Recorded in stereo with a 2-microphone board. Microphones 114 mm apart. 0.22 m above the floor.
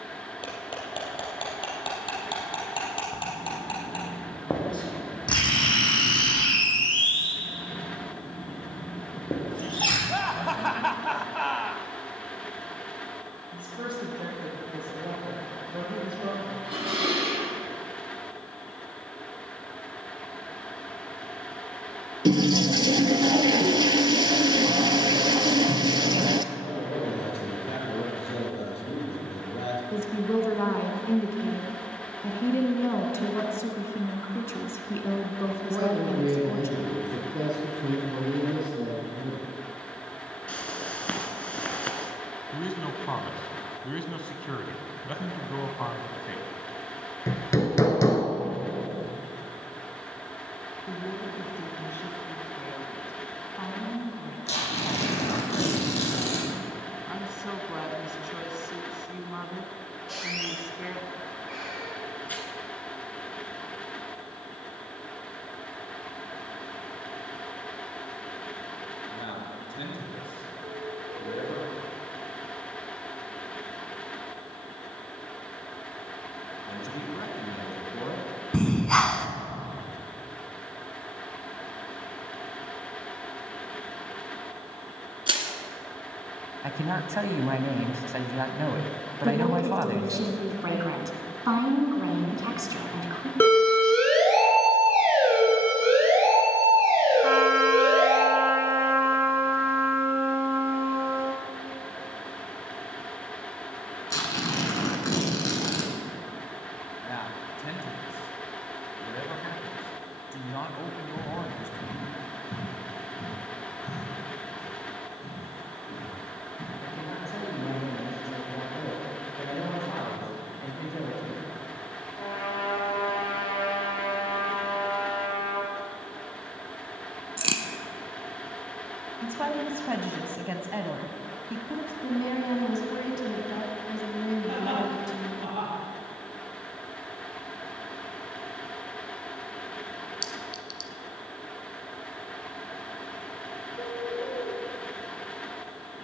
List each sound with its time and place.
0.4 s cutlery clinking: 50° left (ahead or behind), 4 m
3.1 s writing: 45° left (ahead or behind), 4 m
10.1 s laughter: centre (ahead or behind), 1.0 m
13.5 s a woman speaking: 45° right (ahead or behind), 4 m
16.6 s dishes clattering: 55° right (ahead or behind), 5 m
22.2 s a toilet flushing: 45° right (ahead or behind), 0.7 m
26.5 s a man speaking: 65° left (ahead or behind), 4.5 m
29.9 s a woman speaking: 25° left (ahead or behind), 1.9 m
35.7 s a man speaking: 45° right (ahead or behind), 2 m
40.5 s a whoosh: 15° left (ahead or behind), 1.3 m
42.5 s a man speaking: 10° left (ahead or behind), 1.4 m
47.3 s hammering: 30° left (ahead or behind), 1.4 m
50.9 s a woman speaking: 20° left (ahead or behind), 2.5 m
54.5 s tearing paper: 85° left, 4.5 m
57.1 s a woman speaking: 5° right (ahead or behind), 1.6 m
60.1 s a squeak: centre (ahead or behind), 8 m
62.2 s tearing paper: 15° left (ahead or behind), 1.9 m
69.1 s a man speaking: 55° left (ahead or behind), 3.5 m
70.6 s a bird: 80° right, 7 m
76.7 s a man speaking: 40° left (ahead or behind), 2 m
78.5 s breathing: 10° left (ahead or behind), 0.9 m
85.3 s crushing: 55° right (ahead or behind), 1.5 m
86.6 s a man speaking: 25° right (ahead or behind), 1.0 m
89.2 s a woman speaking: 35° right (ahead or behind), 2 m
93.4 s a siren: 20° left (ahead or behind), 3.5 m; by 98.2 s 40° right (ahead or behind), 7.5 m
97.2 s a trumpet: 20° right (ahead or behind), 1.6 m
104.1 s tearing paper: 30° left (ahead or behind), 2.5 m
107.0 s a man speaking: 20° left (ahead or behind), 1.1 m
111.2 s footsteps: 85° left, 2 m; by 116.7 s 70° left (ahead or behind), 4.5 m
116.8 s a man speaking: 30° left (ahead or behind), 5 m
122.2 s a trumpet: 50° left (ahead or behind), 4.5 m
127.4 s a crack: 60° right (ahead or behind), 1.1 m
129.2 s a woman speaking: 20° right (ahead or behind), 1.3 m
132.0 s a woman speaking: 40° left (ahead or behind), 1.7 m
134.5 s laughter: 75° right (ahead or behind), 7 m
140.2 s a clink: 50° left (ahead or behind), 1.1 m
143.8 s a bird: 60° left (ahead or behind), 2.5 m